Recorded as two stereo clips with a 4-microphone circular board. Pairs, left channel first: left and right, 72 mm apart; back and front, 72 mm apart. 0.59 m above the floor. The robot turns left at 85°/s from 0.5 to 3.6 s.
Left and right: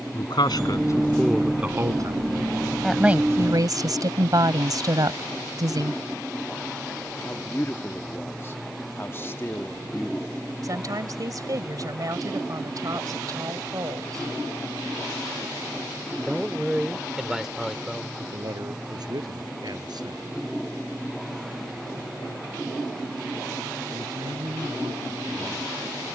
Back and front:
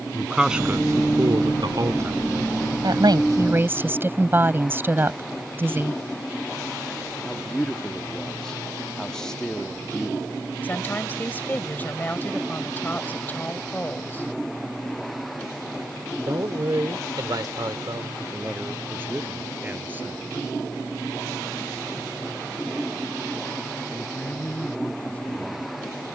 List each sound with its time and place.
0.1 s a man speaking: 80° left; by 2.2 s 65° right
2.8 s a woman speaking: 5° left; by 6.0 s 60° right
7.2 s a man speaking: 105° left
10.6 s a woman speaking: 120° right
16.3 s a man speaking: 5° right
18.2 s a man speaking: 65° right
23.9 s a man speaking: 110° right